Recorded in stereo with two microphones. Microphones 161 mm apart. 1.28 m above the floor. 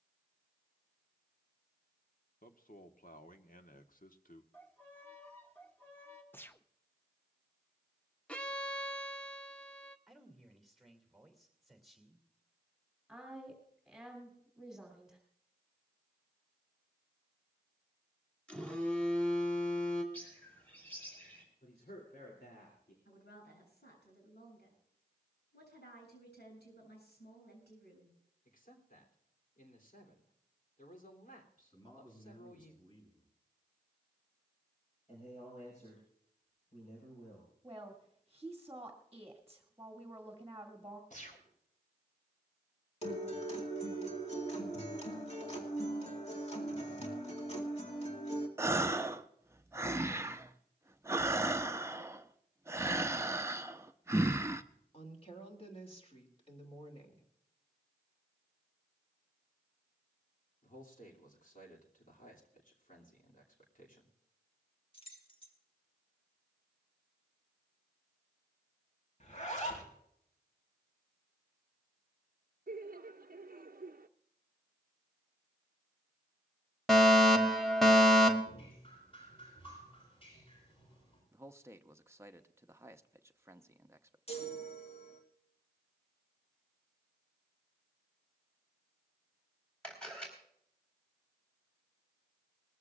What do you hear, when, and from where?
2.4 s a man speaking: 60° left (ahead or behind), 1.2 m
4.5 s a violin: 10° left (ahead or behind), 1.9 m
6.3 s a gunshot: 15° left (ahead or behind), 0.5 m
8.3 s a violin: 5° left (ahead or behind), 0.9 m
10.1 s a man speaking: centre (ahead or behind), 2.5 m
13.1 s a woman speaking: 5° right (ahead or behind), 3 m
18.5 s a phone buzzing: 5° left (ahead or behind), 2 m
20.1 s a bird: 10° left (ahead or behind), 5.5 m
21.6 s a man speaking: 70° left (ahead or behind), 3 m
23.1 s a woman speaking: 85° left, 8 m
28.4 s a man speaking: 60° left (ahead or behind), 3 m
31.7 s a man speaking: 30° left (ahead or behind), 7.5 m
35.1 s a man speaking: 50° left (ahead or behind), 5 m
37.6 s a woman speaking: 15° right (ahead or behind), 2.5 m
41.1 s a gunshot: 50° left (ahead or behind), 3 m
43.0 s a guitar: 40° left (ahead or behind), 2 m
48.6 s a gasp: 15° right (ahead or behind), 0.6 m
54.9 s a woman speaking: 40° left (ahead or behind), 2.5 m
60.6 s a man speaking: 55° left (ahead or behind), 2.5 m
64.9 s keys jangling: 35° left (ahead or behind), 2 m
69.2 s a zipper: 45° left (ahead or behind), 3 m
72.7 s laughter: 60° right (ahead or behind), 0.5 m
76.9 s a fire alarm: centre (ahead or behind), 1.4 m
78.4 s dripping: 35° left (ahead or behind), 10 m
81.3 s a man speaking: 15° right (ahead or behind), 0.8 m
84.3 s a chime: 40° left (ahead or behind), 2.5 m
89.8 s a camera shutter: 5° left (ahead or behind), 4 m